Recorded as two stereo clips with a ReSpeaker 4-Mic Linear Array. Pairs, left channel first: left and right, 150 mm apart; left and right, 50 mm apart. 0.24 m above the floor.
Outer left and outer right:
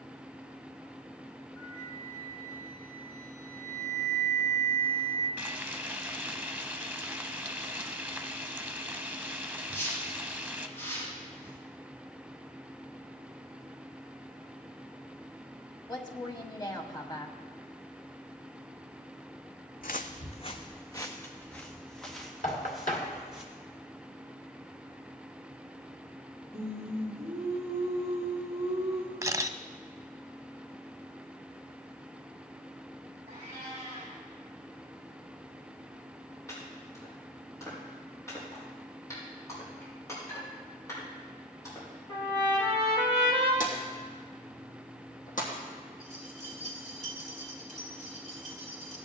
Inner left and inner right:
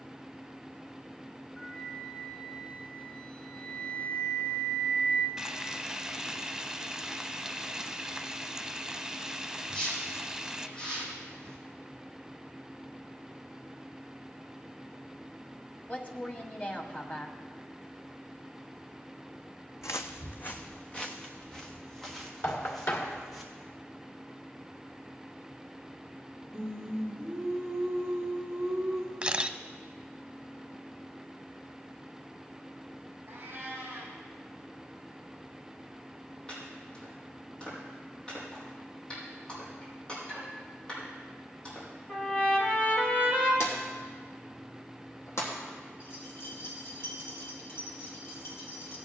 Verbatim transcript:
What's worrying you now, Papa?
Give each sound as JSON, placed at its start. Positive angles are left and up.
{"t": 1.6, "sound": "a flute", "side_deg": 20, "distance_m": 3.0}
{"t": 5.4, "sound": "frying", "side_deg": -10, "distance_m": 0.7}
{"t": 9.7, "sound": "a whoosh", "side_deg": 15, "distance_m": 5.0}
{"t": 15.9, "sound": "a woman speaking", "side_deg": 30, "distance_m": 1.4}
{"t": 19.8, "sound": "footsteps", "side_deg": 75, "distance_m": 0.8}
{"t": 22.4, "sound": "knocking", "side_deg": 60, "distance_m": 2.0}
{"t": 26.5, "sound": "singing", "side_deg": -25, "distance_m": 4.5}
{"t": 29.2, "sound": "a camera shutter", "side_deg": -20, "distance_m": 0.5}
{"t": 33.3, "sound": "a cat meowing", "side_deg": -45, "distance_m": 5.5}
{"t": 36.5, "sound": "chopping", "side_deg": 20, "distance_m": 5.5}
{"t": 42.1, "sound": "a trumpet", "side_deg": 25, "distance_m": 4.0}
{"t": 43.6, "sound": "a drawer", "side_deg": 60, "distance_m": 3.5}
{"t": 46.0, "sound": "keys jangling", "side_deg": 55, "distance_m": 4.5}